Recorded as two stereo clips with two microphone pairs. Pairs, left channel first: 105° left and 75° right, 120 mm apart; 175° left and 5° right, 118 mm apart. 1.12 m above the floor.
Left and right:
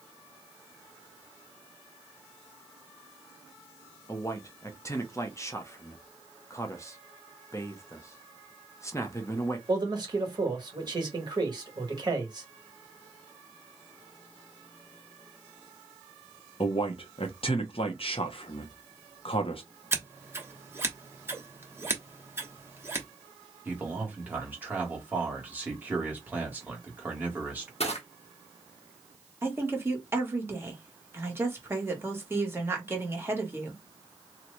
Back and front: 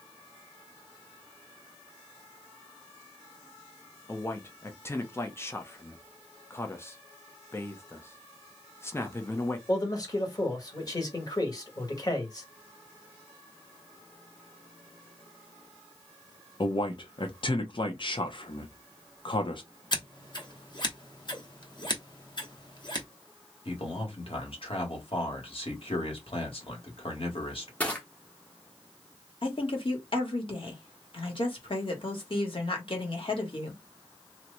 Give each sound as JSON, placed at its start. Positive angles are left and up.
{"t": 4.1, "sound": "a man speaking", "azimuth_deg": 135, "distance_m": 0.7}
{"t": 9.7, "sound": "a man speaking", "azimuth_deg": -130, "distance_m": 1.4}
{"t": 16.6, "sound": "a man speaking", "azimuth_deg": 140, "distance_m": 0.7}
{"t": 19.9, "sound": "scissors", "azimuth_deg": -140, "distance_m": 0.9}
{"t": 23.6, "sound": "a man speaking", "azimuth_deg": -150, "distance_m": 1.5}
{"t": 27.8, "sound": "crushing", "azimuth_deg": 100, "distance_m": 1.1}
{"t": 29.4, "sound": "a woman speaking", "azimuth_deg": -145, "distance_m": 1.4}